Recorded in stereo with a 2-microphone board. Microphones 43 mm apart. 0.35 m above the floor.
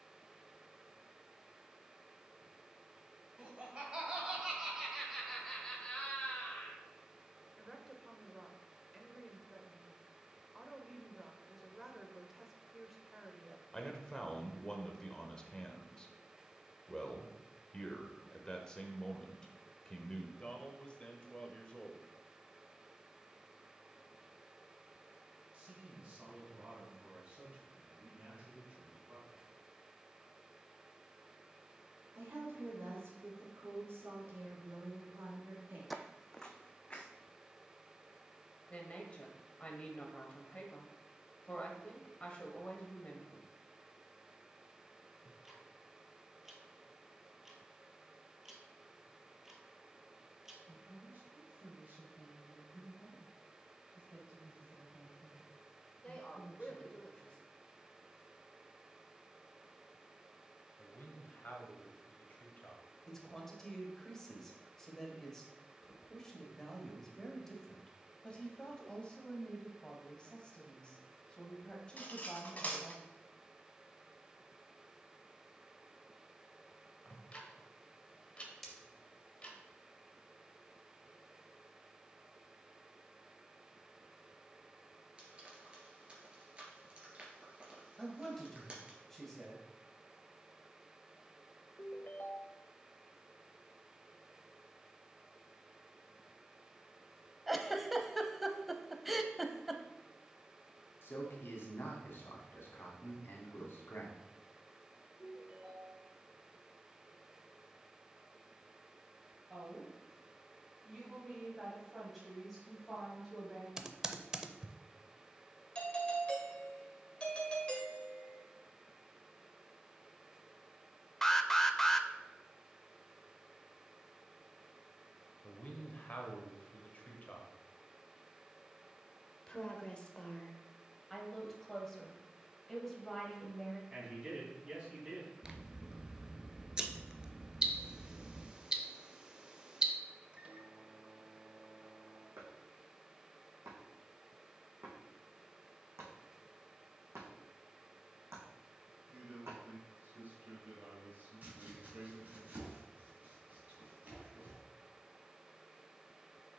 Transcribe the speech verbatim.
Erect upon the rock, angry and threatening, Otto Liedenbrock was a rather grotesque, fierce parody of... I had found one of the honest hands. Well, here, at that same moment, came news. Donald was then twelve years old. Seeking a solid bottom for our subject, we naturally turned to Buffy. I held her thus with the cold salt air blowing upon her face. In nature, I need not write on paper, for I think I shall always remember them. They are really delicious. The wind howled through the treetop. Its quantity increases, so that its proportionate value is very different. But he felt also a native body of sustenance, so he purchased a bun and a I wanted to help, she said. Silk is not as soft as cotton and will scratch. Oh? You believe that effrontery is confined to a bank? The wind howled through the treetop. Progress bar. I looked closer. It was writing in Mary. And he did it. Yes, he did. You don't think, sister, that I was simply afraid of him?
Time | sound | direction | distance
3.4 | laughter | 30° right (ahead or behind) | 2.5 m
7.6 | a woman speaking | 5° right (ahead or behind) | 0.9 m
13.7 | a man speaking | 20° left (ahead or behind) | 0.9 m
20.4 | a man speaking | 25° left (ahead or behind) | 1.0 m
25.5 | a man speaking | 35° right (ahead or behind) | 3.5 m
32.1 | a woman speaking | 70° right (ahead or behind) | 3.5 m
35.9 | footsteps | 5° right (ahead or behind) | 0.6 m
38.7 | a woman speaking | 25° left (ahead or behind) | 1.5 m
45.2 | ticking | 5° right (ahead or behind) | 1.4 m
50.7 | a woman speaking | 45° right (ahead or behind) | 1.8 m
56.0 | a woman speaking | 20° left (ahead or behind) | 1.0 m
60.8 | a man speaking | 45° left (ahead or behind) | 1.5 m
63.1 | a man speaking | 10° left (ahead or behind) | 1.5 m
68.2 | a woman speaking | 20° left (ahead or behind) | 1.8 m
72.0 | cutlery clinking | 40° left (ahead or behind) | 1.5 m
77.0 | ticking | 30° left (ahead or behind) | 1.1 m
78.6 | breaking glass | 5° left (ahead or behind) | 3 m
85.2 | frying | 25° right (ahead or behind) | 2.5 m
88.0 | a man speaking | 5° left (ahead or behind) | 1.9 m
91.8 | a ringtone | 50° left (ahead or behind) | 0.5 m
97.5 | a giggle | 5° right (ahead or behind) | 0.6 m
101.0 | a man speaking | 60° left (ahead or behind) | 2 m
105.2 | a ringtone | 30° right (ahead or behind) | 1.5 m
109.5 | a woman speaking | 5° right (ahead or behind) | 1.6 m
113.8 | typing on a keyboard | 15° right (ahead or behind) | 0.5 m
115.8 | a doorbell | 25° left (ahead or behind) | 1.5 m
121.2 | an alarm | 10° left (ahead or behind) | 0.5 m
125.4 | a man speaking | 40° left (ahead or behind) | 1.3 m
129.5 | a woman speaking | 25° left (ahead or behind) | 1.0 m
131.1 | a woman speaking | 5° left (ahead or behind) | 1.9 m
133.9 | a man speaking | 30° right (ahead or behind) | 3 m
135.4 | scissors | 20° right (ahead or behind) | 0.7 m
137.6 | ticking | 20° right (ahead or behind) | 0.8 m
140.3 | a microwave | 30° right (ahead or behind) | 0.7 m
142.4 | chopping | 85° right | 3 m
149.1 | a man speaking | 45° right (ahead or behind) | 2.5 m
151.4 | chopping | 40° right (ahead or behind) | 2.5 m